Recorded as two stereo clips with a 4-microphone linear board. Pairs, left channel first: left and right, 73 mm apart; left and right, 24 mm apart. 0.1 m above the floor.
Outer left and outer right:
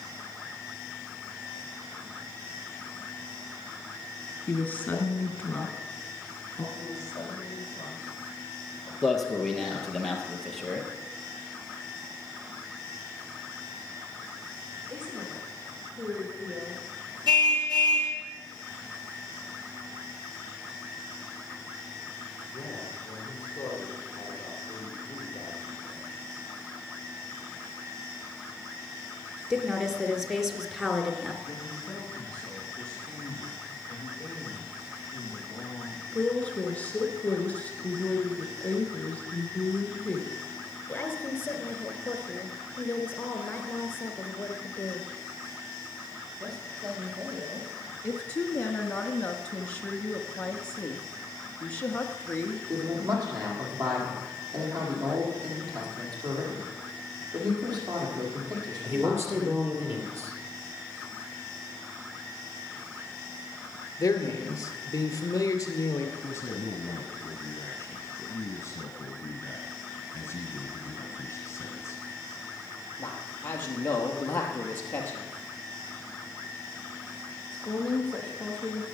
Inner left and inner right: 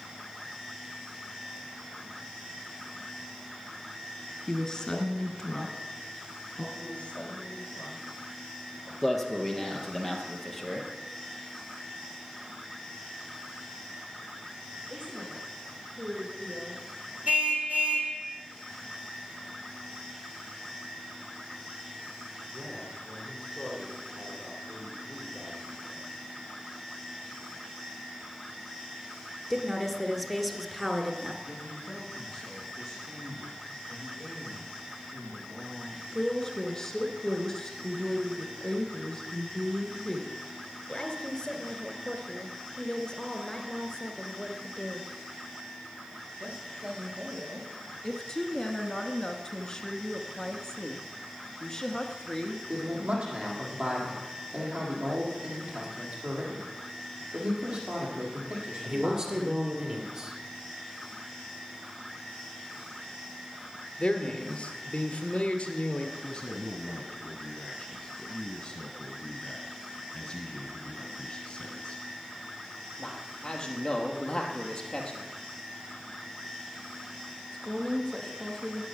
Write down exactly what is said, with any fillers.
He was suddenly drunk. Oh, he was suddenly drunk. Close were we now to the mouth of the fissure? Isn't it? Who is here? Dick noticed that his face was pallid in the upper. Girls wear silk waists embroidered with anchors and blue and pink. The ice cream certainly hold porphyry, and gave us all a night-long sample of what it could do. Just pleasant day, eh? If two men are not enough to ensure you a quiet sleep, you should have three. We have much now of the Bible, and how the Old and New Testaments were written. But he first thought of making pictures. He won't stay long with any of us. Their names, being familiar to nearly... Yes, I will not for your actions, but you yourself will do that, as you do in your priest's sense. Now, as you know, laughter is catching. Scorning such faltering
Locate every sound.
4.5 s a woman speaking: 20° left (ahead or behind), 1.8 m
6.8 s a woman speaking: 45° left (ahead or behind), 6 m
9.0 s a man speaking: 5° left (ahead or behind), 2 m
14.9 s a woman speaking: 75° right (ahead or behind), 5.5 m
17.3 s a car horn: 70° right (ahead or behind), 2.5 m
22.5 s a man speaking: 40° left (ahead or behind), 5 m
29.5 s a woman speaking: 5° right (ahead or behind), 1.3 m
31.4 s a man speaking: 10° left (ahead or behind), 7.5 m
36.1 s a woman speaking: 20° left (ahead or behind), 1.6 m
40.9 s a woman speaking: 30° left (ahead or behind), 1.5 m
46.4 s a man speaking: 70° right (ahead or behind), 5.5 m
48.0 s a woman speaking: 20° left (ahead or behind), 1.1 m
52.7 s a man speaking: 65° right (ahead or behind), 4.5 m
58.9 s a man speaking: 35° right (ahead or behind), 2.5 m
64.0 s a man speaking: 45° left (ahead or behind), 1.8 m
66.2 s a man speaking: 35° left (ahead or behind), 1.6 m
73.0 s a man speaking: 30° left (ahead or behind), 2.5 m
77.5 s a woman speaking: 20° left (ahead or behind), 3.5 m